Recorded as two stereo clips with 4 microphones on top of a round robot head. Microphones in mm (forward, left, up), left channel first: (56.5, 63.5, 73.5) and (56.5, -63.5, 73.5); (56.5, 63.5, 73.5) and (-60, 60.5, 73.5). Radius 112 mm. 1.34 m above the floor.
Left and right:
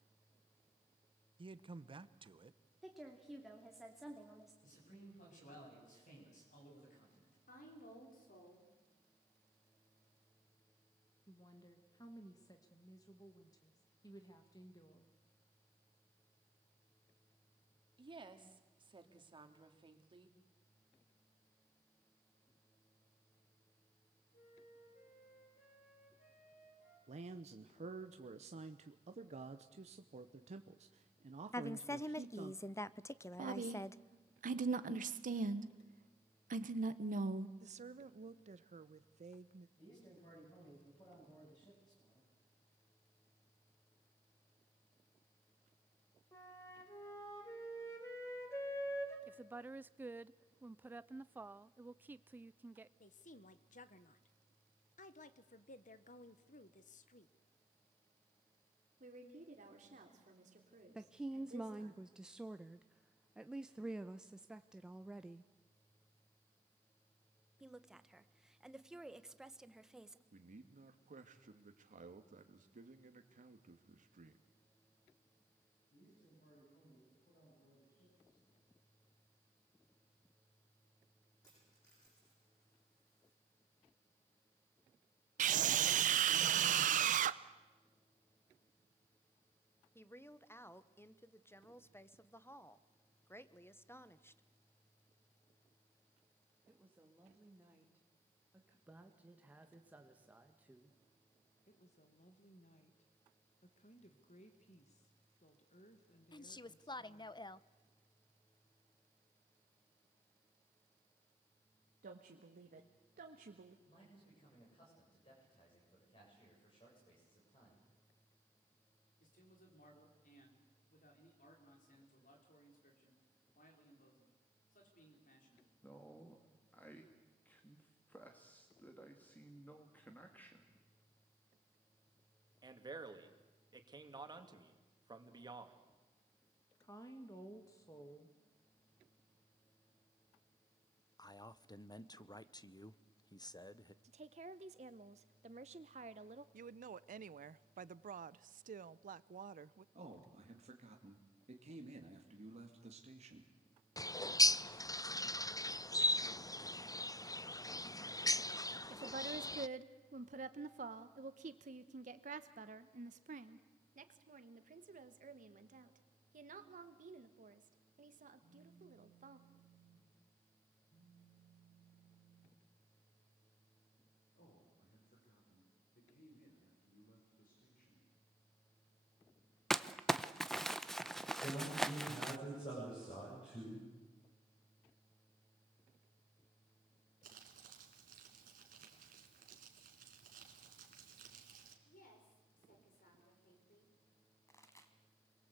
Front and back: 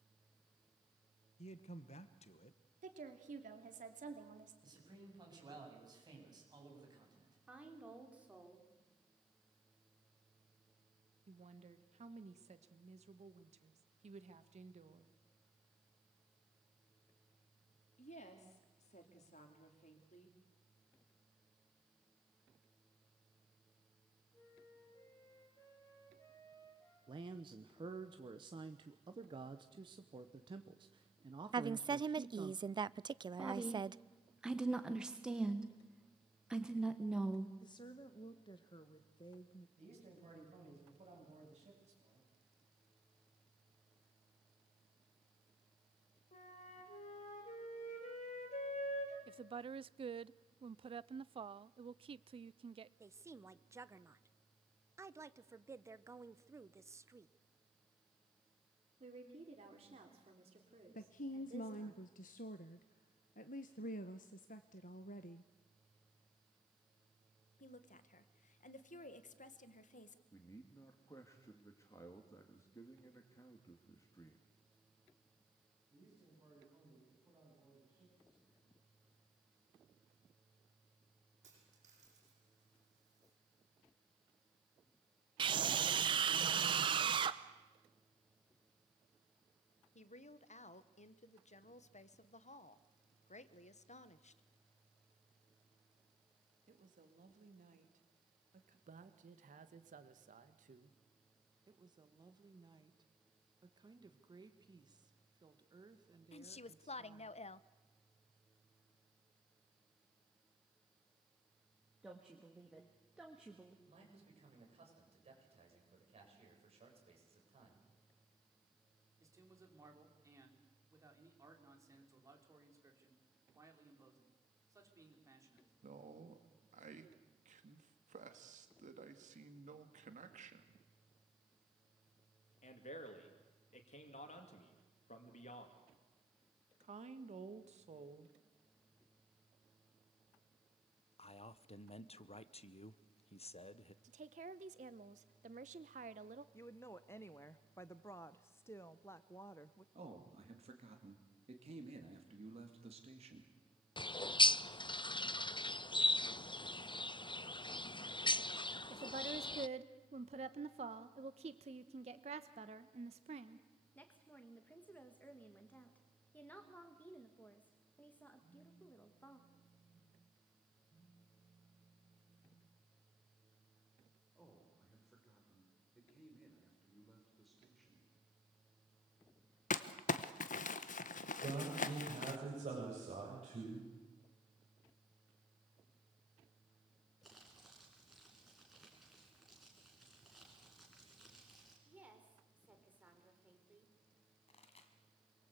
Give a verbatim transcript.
He had come back to it. Victor Hugo has said something on this. The supreme punctuality was famous all over the continent. Kind old soul. He wondered how many such miserable winters he would have to endure. Yes, said Cassandra faintly. Lands and herds were assigned to other gods to support their temples. And having set him at ease in that particular, Daddy, I said, I did not understand. I did not know. The servant looked at her with vague... The Eastern Party ponies were put on board the ship this morning. If the butter is good, when put up in the fall, it will keep till you can get... They seem like Juggernaut. I'd like to forbid their going through this street. We repeated our shouts for Mister Cruz. The Keen's mind was disordered. At least three of us suspected already. He looked at her, and the fury expressed in her face. We need not question the child that is giving an account of this dream. He reeled out into the general space of the hall, greatly astonished. It was a lovely night. But it has its other side, too. It was a lovely night. A kind of gray peace filled earth and air. And she was plotting no ill. Don't you believe it? Don't you believe it? Mine was becoming accustomed to deputizing for the cashier for short spaces of time. His tomb was of marble and, without any art nonsense or laudatory inscription, quietly imposing, such being the fashion. No, I confess that I see no connection. And verily, it came not unto me from the beyond. Kind old soul. I often meant to write to you, he said. To take care of these animals, the merchant hired a little... You would know it anywhere, by the broad, still, black water. Oh, I had forgotten. It came in after you left the station. If the butter is good, when put up in the fall, it will keep till you can get grass butter in the spring. Next morning, the prince arose early and went out. He had not long been in the forest, when he saw a beautiful little fawn. Oh, I had forgotten. It came in after you left the station. Has its other side, too.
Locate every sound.
1.4 s a man speaking: 40° right, 0.9 m
2.8 s a woman speaking: straight behind, 2.5 m
4.6 s a man speaking: 125° left, 8.5 m
7.5 s a woman speaking: 100° left, 4 m
11.3 s a woman speaking: 155° left, 1.6 m
18.0 s a woman speaking: 40° right, 2.5 m
24.3 s a flute: 60° left, 5 m
27.1 s a man speaking: 125° right, 0.9 m
31.5 s a woman speaking: 150° left, 0.5 m
33.4 s a woman speaking: 95° right, 1.2 m
37.6 s a woman speaking: 60° right, 1.1 m
39.8 s a man speaking: 155° left, 9.5 m
46.3 s a flute: 20° left, 4 m
49.3 s a woman speaking: 160° right, 0.5 m
53.0 s a woman speaking: 115° left, 1.1 m
59.0 s a woman speaking: 130° right, 3.5 m
61.0 s a woman speaking: 5° right, 0.7 m
67.6 s a woman speaking: 5° right, 1.4 m
70.3 s a man speaking: 70° right, 1.8 m
75.9 s a man speaking: 120° left, 9.5 m
81.4 s a dropped coin: 160° left, 9 m
85.4 s a scream: 120° right, 0.7 m
90.0 s a woman speaking: 20° left, 1.2 m
96.7 s a woman speaking: 170° right, 2 m
98.9 s a man speaking: 170° right, 1.6 m
101.7 s a woman speaking: 130° left, 1.9 m
106.3 s a woman speaking: 35° left, 0.7 m
112.0 s a woman speaking: 95° right, 1.7 m
113.8 s a man speaking: 150° left, 7.5 m
119.2 s a man speaking: 120° left, 4.5 m
125.8 s a man speaking: 170° left, 2 m
132.6 s a man speaking: 35° right, 2.5 m
136.8 s a woman speaking: 160° left, 1.9 m
141.2 s a man speaking: 30° left, 1.1 m
144.0 s a woman speaking: 140° right, 0.6 m
146.5 s a woman speaking: 75° right, 0.6 m
149.9 s a man speaking: 135° right, 2 m
154.0 s a bird: 35° left, 0.6 m
158.9 s a woman speaking: 130° right, 0.9 m
163.9 s a woman speaking: 80° right, 1.9 m
168.4 s a phone buzzing: 130° left, 7.5 m
174.3 s a man speaking: 90° left, 4.5 m
179.7 s crumpling: 5° left, 0.9 m
181.4 s a man speaking: 150° left, 7.5 m
187.2 s crumpling: 90° right, 3 m
191.8 s a woman speaking: 105° left, 5 m
194.5 s a pop: 25° left, 2 m